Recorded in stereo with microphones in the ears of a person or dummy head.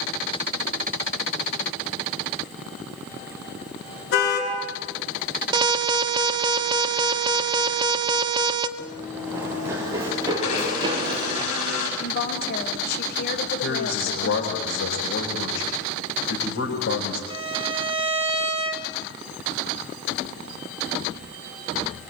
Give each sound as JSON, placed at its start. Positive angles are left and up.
{"t": 4.1, "sound": "a car horn", "side_deg": 65, "distance_m": 7.5}
{"t": 5.5, "sound": "an alarm", "side_deg": -25, "distance_m": 1.2}
{"t": 8.8, "sound": "running footsteps", "side_deg": -10, "distance_m": 7.5}
{"t": 10.4, "sound": "a blender", "side_deg": 40, "distance_m": 10.0}
{"t": 12.0, "sound": "a woman speaking", "side_deg": 60, "distance_m": 4.5}
{"t": 13.6, "sound": "a man speaking", "side_deg": 85, "distance_m": 5.0}
{"t": 17.3, "sound": "a violin", "side_deg": -30, "distance_m": 1.7}